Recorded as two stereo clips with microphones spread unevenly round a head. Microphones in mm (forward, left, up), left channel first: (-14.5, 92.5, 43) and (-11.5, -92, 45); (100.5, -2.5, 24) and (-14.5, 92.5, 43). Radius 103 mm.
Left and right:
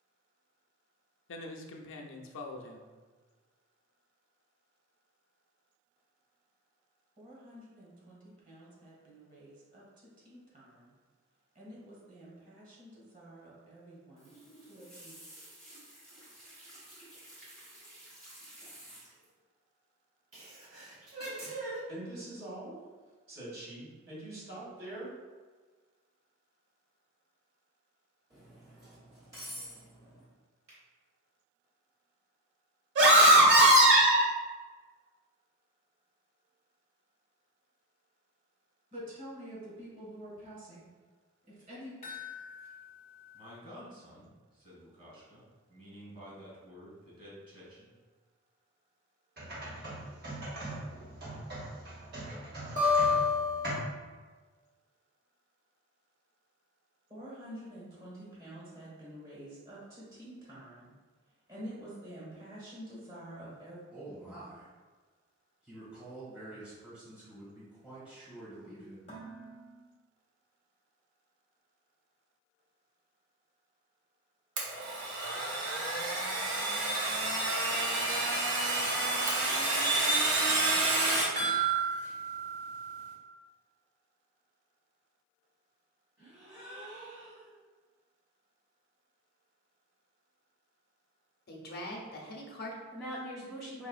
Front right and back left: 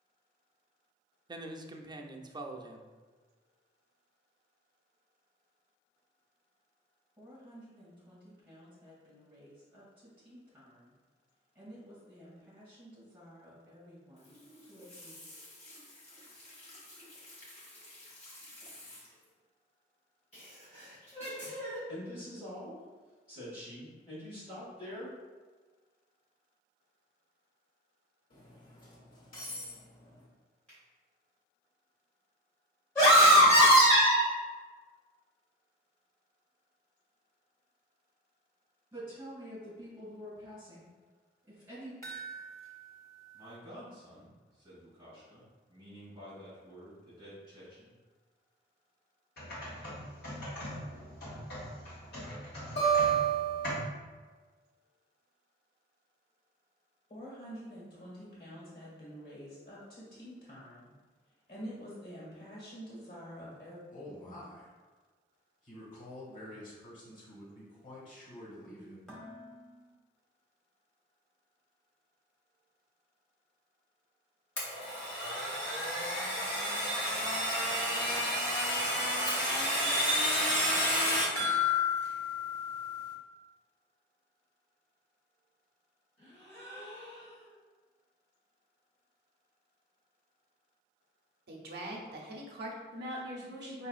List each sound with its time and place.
1.3 s a man speaking: 75° left, 0.5 m
7.2 s a woman speaking: 135° right, 1.7 m
14.2 s a running tap: 5° left, 1.2 m
20.3 s a sneeze: 100° right, 1.2 m
21.9 s a man speaking: 105° right, 2.0 m
28.3 s cutlery clinking: 15° right, 1.6 m
30.7 s a finger snap: 125° right, 1.7 m
33.0 s a scream: 115° right, 1.2 m
38.9 s a woman speaking: 140° right, 1.8 m
42.0 s a chime: 30° left, 0.9 m
43.3 s a man speaking: 135° right, 1.8 m
49.4 s typing on a keyboard: 60° right, 1.3 m
52.8 s a guitar: 35° right, 1.2 m
57.1 s a woman speaking: 15° right, 1.5 m
63.9 s a man speaking: 5° right, 1.6 m
69.1 s dishes clattering: 60° left, 0.8 m
74.6 s a blender: 80° right, 0.7 m
81.3 s a chime: 40° right, 1.4 m
86.2 s a gasp: 90° right, 1.9 m
91.5 s a woman speaking: 130° left, 0.8 m
92.9 s a woman speaking: straight behind, 0.5 m